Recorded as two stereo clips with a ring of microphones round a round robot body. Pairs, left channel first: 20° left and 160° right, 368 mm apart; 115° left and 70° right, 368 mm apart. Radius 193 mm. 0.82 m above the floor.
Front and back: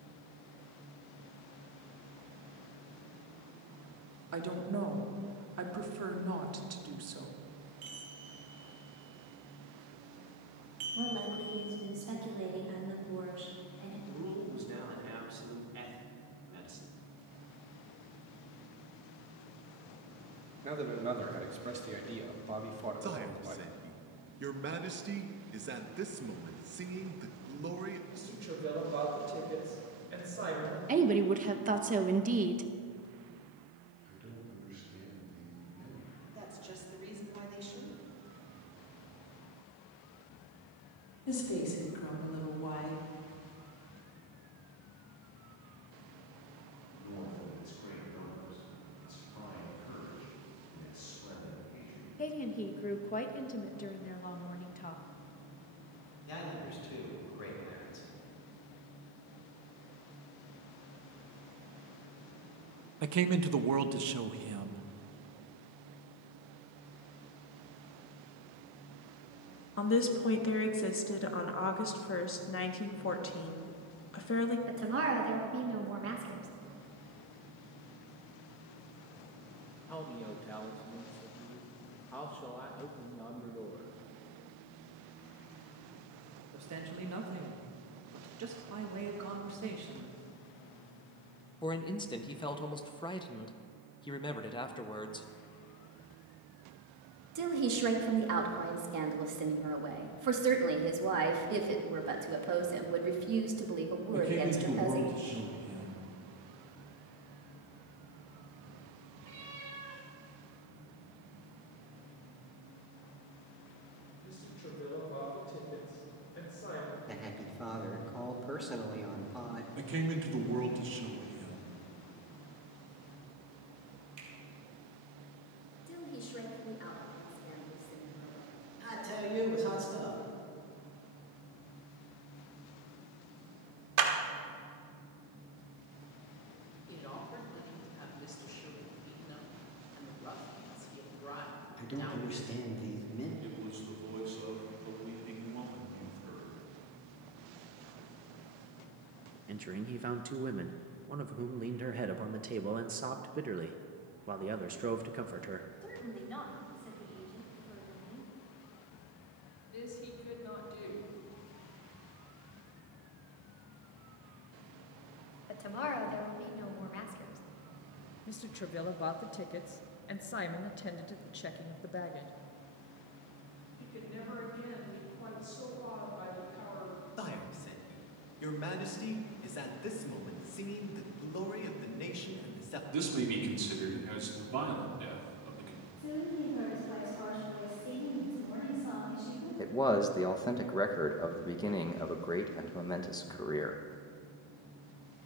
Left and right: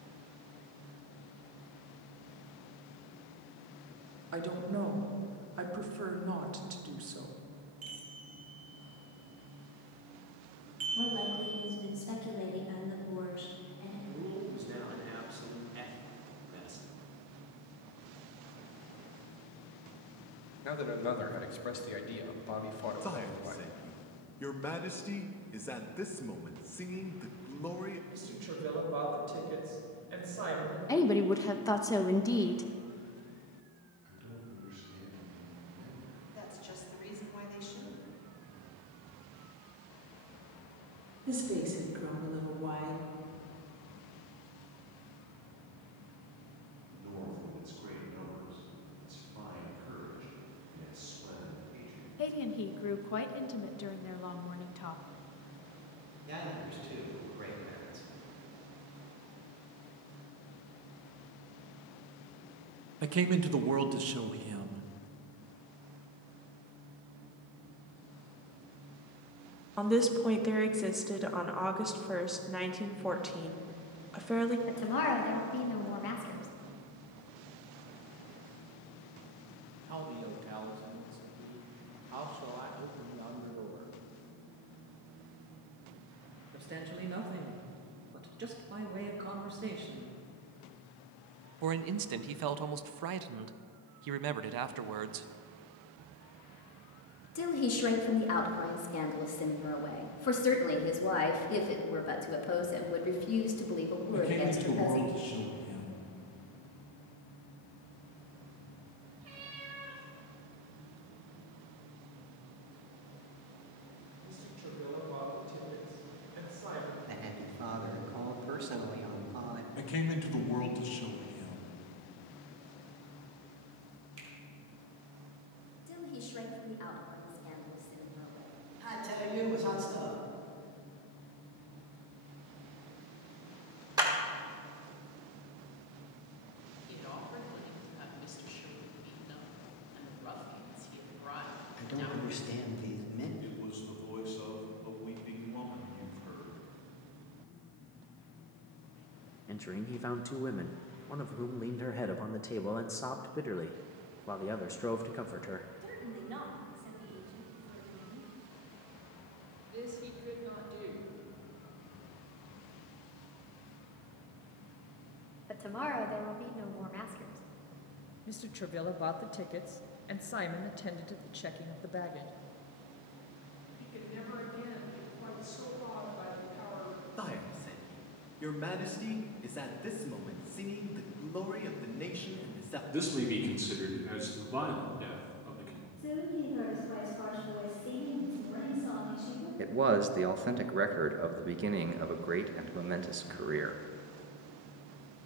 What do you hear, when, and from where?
4.3 s a woman speaking: 115° right, 1.5 m
7.8 s a chime: 120° right, 1.7 m
10.9 s a woman speaking: 160° left, 1.9 m
14.1 s a man speaking: 125° right, 3 m
20.6 s a man speaking: 130° left, 1.4 m
23.0 s a man speaking: 170° right, 0.9 m
28.1 s a woman speaking: 95° right, 4 m
30.9 s a woman speaking: straight behind, 0.7 m
34.0 s a man speaking: 90° right, 5 m
36.3 s a woman speaking: 130° left, 2.5 m
41.3 s a woman speaking: 10° right, 2.5 m
46.9 s a man speaking: 15° right, 2.5 m
52.2 s a woman speaking: 90° left, 0.9 m
56.3 s a man speaking: 5° right, 3.5 m
63.0 s a man speaking: 115° right, 0.7 m
69.8 s a woman speaking: 20° left, 1.0 m
74.7 s a woman speaking: 145° left, 1.2 m
79.9 s a man speaking: 60° right, 1.1 m
86.5 s a man speaking: 125° right, 1.1 m
91.6 s a man speaking: 55° right, 0.6 m
97.3 s a woman speaking: 165° left, 1.6 m
104.1 s a man speaking: 125° left, 1.6 m
109.2 s a cat meowing: 95° right, 3.5 m
114.2 s a woman speaking: 40° right, 3.5 m
117.1 s a man speaking: 70° right, 1.9 m
119.8 s a man speaking: 140° left, 1.7 m
124.2 s a finger snap: 125° right, 4 m
125.9 s a woman speaking: 85° left, 2.5 m
128.8 s a man speaking: 100° right, 4.5 m
134.0 s a clap: 150° right, 1.6 m
136.9 s a woman speaking: 105° left, 3 m
141.8 s a man speaking: 100° left, 1.9 m
143.4 s a man speaking: 145° left, 3 m
149.5 s a man speaking: 175° right, 0.5 m
155.8 s a woman speaking: 65° right, 3 m
159.7 s a woman speaking: 5° right, 2.5 m
165.5 s a woman speaking: 30° left, 1.5 m
168.3 s a woman speaking: 65° left, 0.6 m
173.8 s a woman speaking: 70° left, 2 m
177.2 s a man speaking: 25° left, 1.6 m
182.9 s a man speaking: 150° right, 2.5 m
186.0 s a woman speaking: 55° left, 3 m
189.6 s a man speaking: 50° right, 0.7 m